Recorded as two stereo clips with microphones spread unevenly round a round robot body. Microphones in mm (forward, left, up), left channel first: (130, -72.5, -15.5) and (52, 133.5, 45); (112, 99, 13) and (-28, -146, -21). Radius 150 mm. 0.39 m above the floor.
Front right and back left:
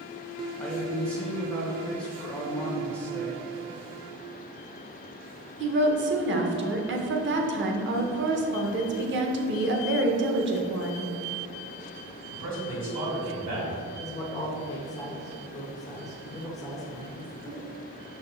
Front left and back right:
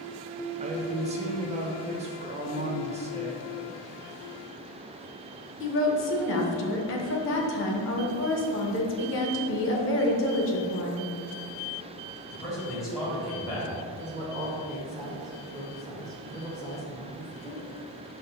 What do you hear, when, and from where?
0.6 s a man speaking: 115° right, 0.8 m
5.6 s a woman speaking: 90° left, 0.9 m
12.3 s a man speaking: 145° left, 2 m
14.0 s a woman speaking: 45° right, 0.9 m